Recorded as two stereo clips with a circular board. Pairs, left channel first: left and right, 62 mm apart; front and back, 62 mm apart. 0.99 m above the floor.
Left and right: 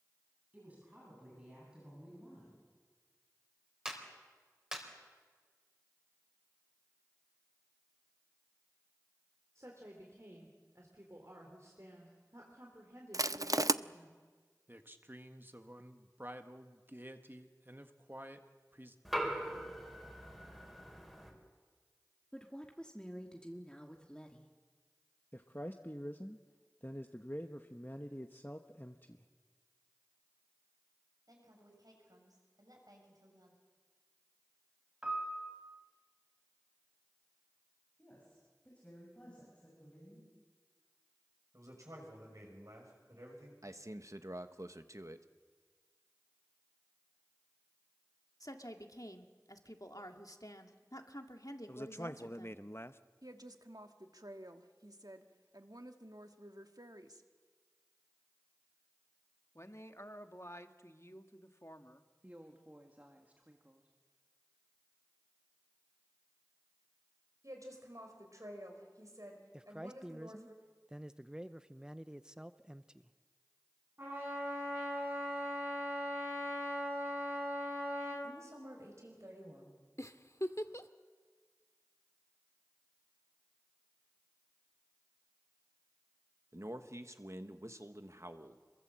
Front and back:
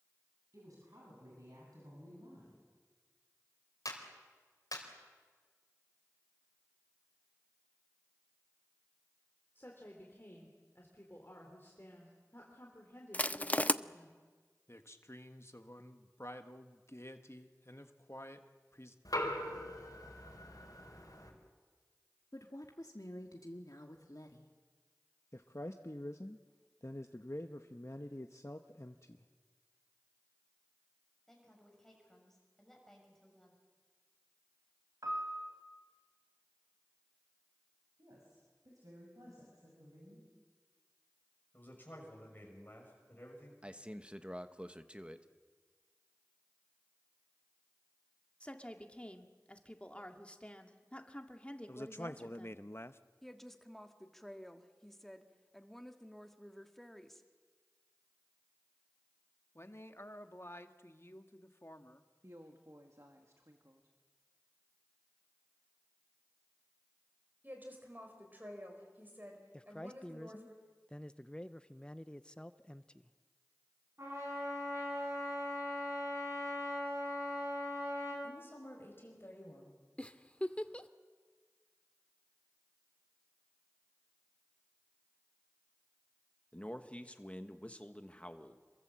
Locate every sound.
0.5 s a woman speaking: 155° right, 8.5 m; by 2.6 s 175° right, 8 m
3.9 s a clap: 10° right, 4 m
9.6 s a woman speaking: 50° right, 3.5 m
13.1 s crushing: 65° right, 0.5 m
14.7 s a man speaking: 40° right, 1.5 m
19.1 s knocking: 5° right, 4 m
22.3 s a woman speaking: 15° left, 1.6 m
25.3 s a man speaking: 35° left, 0.9 m
31.3 s a woman speaking: 85° right, 7 m
35.0 s a piano: 160° right, 3.5 m
38.0 s a woman speaking: 160° left, 6.5 m
41.5 s a man speaking: 60° right, 6.5 m
43.6 s a man speaking: 110° right, 1.1 m
48.4 s a woman speaking: 70° left, 1.9 m
51.7 s a man speaking: 45° left, 0.9 m
53.2 s a woman speaking: 85° right, 1.6 m
59.5 s a man speaking: 45° left, 1.3 m
62.2 s a woman speaking: 150° right, 1.9 m
67.4 s a woman speaking: 120° right, 4.5 m
69.5 s a man speaking: 40° right, 0.7 m
74.0 s a trumpet: 140° right, 9 m
78.2 s a woman speaking: 50° right, 5 m
80.0 s a giggle: 65° left, 0.9 m
86.5 s a man speaking: 65° right, 1.3 m